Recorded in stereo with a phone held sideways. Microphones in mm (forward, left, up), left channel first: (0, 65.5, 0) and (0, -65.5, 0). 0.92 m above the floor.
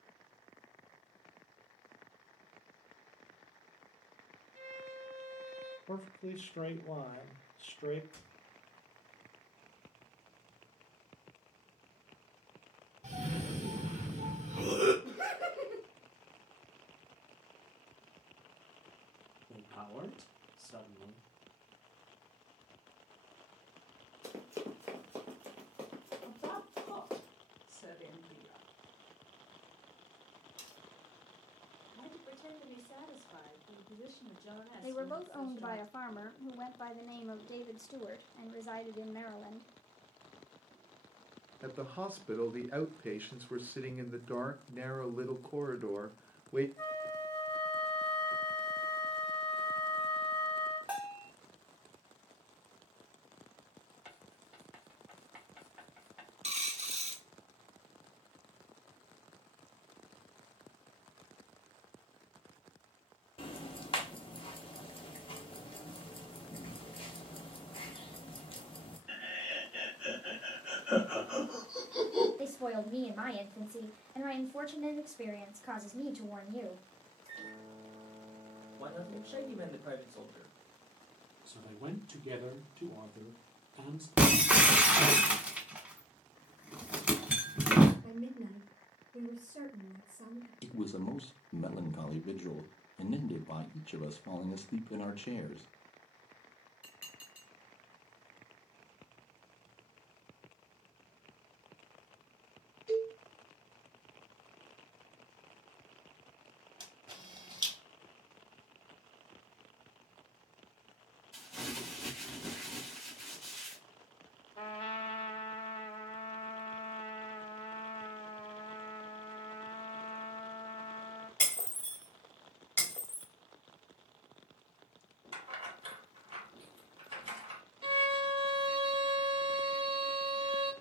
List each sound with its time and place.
4.5 s a violin: 65° right (ahead or behind), 1.0 m
5.9 s a man speaking: 65° left (ahead or behind), 0.7 m
8.1 s a squeak: 15° right (ahead or behind), 2 m
13.0 s a cough: 60° right (ahead or behind), 1.1 m
15.0 s laughter: 10° right (ahead or behind), 2 m
19.5 s a man speaking: centre (ahead or behind), 1.1 m
24.2 s running footsteps: 25° right (ahead or behind), 1.0 m; by 27.2 s 5° right (ahead or behind), 2.5 m
26.2 s a woman speaking: 30° left (ahead or behind), 1.2 m
30.6 s cutlery clinking: 35° right (ahead or behind), 1.5 m
31.9 s a woman speaking: 25° left (ahead or behind), 1.4 m
34.8 s a woman speaking: 25° left (ahead or behind), 0.6 m
41.6 s a man speaking: 15° right (ahead or behind), 0.6 m
46.8 s a flute: 10° left (ahead or behind), 2 m
50.9 s a bell: 10° right (ahead or behind), 1.2 m
54.0 s writing: 10° right (ahead or behind), 1.5 m
56.4 s a dropped coin: 55° right (ahead or behind), 0.8 m
63.4 s ticking: 40° left (ahead or behind), 0.8 m
69.1 s laughter: 5° right (ahead or behind), 1.8 m
72.4 s a woman speaking: 5° right (ahead or behind), 1.5 m
77.2 s a microwave: 50° right (ahead or behind), 1.1 m
78.8 s a man speaking: 20° right (ahead or behind), 1.4 m
81.5 s a man speaking: 45° right (ahead or behind), 1.1 m
84.2 s breaking glass: 10° right (ahead or behind), 0.8 m
88.0 s a woman speaking: 60° right (ahead or behind), 1.1 m
90.6 s a man speaking: 50° left (ahead or behind), 0.6 m
96.8 s dishes clattering: 10° right (ahead or behind), 1.6 m
102.9 s a cowbell: 25° right (ahead or behind), 2.5 m
106.8 s a camera shutter: 35° right (ahead or behind), 1.2 m
111.3 s crumpling: centre (ahead or behind), 1.8 m
114.6 s a trumpet: 45° left (ahead or behind), 0.7 m
121.4 s breaking glass: 15° left (ahead or behind), 1.2 m
125.3 s keys jangling: 45° right (ahead or behind), 1.6 m
127.8 s a violin: 40° right (ahead or behind), 0.6 m